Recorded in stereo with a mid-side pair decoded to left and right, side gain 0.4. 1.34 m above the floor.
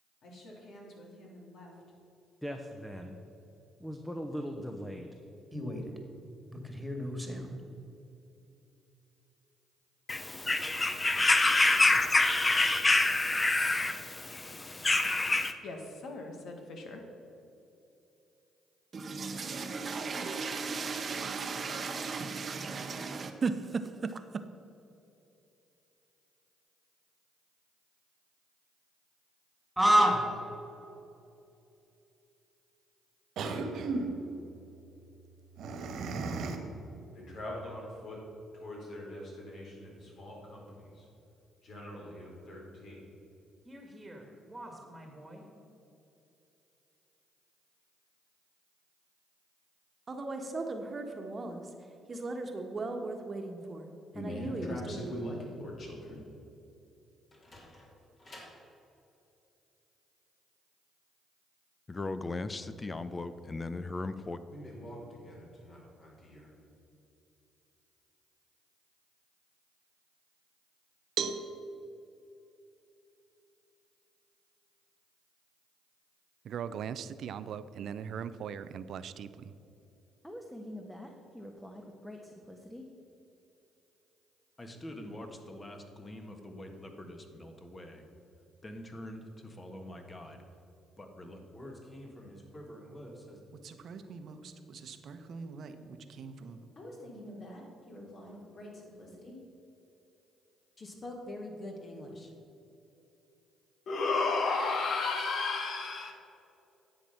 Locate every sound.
0.2 s a woman speaking: 65° left, 3.5 m
2.4 s a woman speaking: 5° left, 1.0 m
5.5 s a man speaking: straight ahead, 2 m
10.1 s a bird: 25° left, 0.8 m
15.6 s a woman speaking: 70° left, 1.8 m
18.9 s a toilet flushing: 45° right, 1.0 m
23.4 s a giggle: 40° right, 0.6 m
29.8 s a scream: 5° right, 2.5 m
33.4 s a cough: 70° right, 1.6 m
37.1 s a man speaking: 65° left, 4.5 m
43.6 s a woman speaking: 10° right, 1.9 m
50.1 s a woman speaking: 35° right, 1.4 m
54.1 s a man speaking: 60° left, 3.5 m
57.3 s a sliding door: 40° left, 3 m
61.9 s a man speaking: 30° left, 0.6 m
64.5 s a man speaking: 45° left, 4 m
71.2 s a cowbell: 60° right, 0.8 m
76.5 s a man speaking: 65° right, 0.5 m
80.2 s a woman speaking: 5° left, 1.2 m
84.6 s a man speaking: 30° left, 1.7 m
91.5 s a man speaking: 25° left, 3.5 m
93.5 s a man speaking: 60° right, 1.0 m
96.8 s a woman speaking: 55° left, 4 m
100.8 s a woman speaking: 45° left, 2 m
103.9 s a shout: 60° left, 1.8 m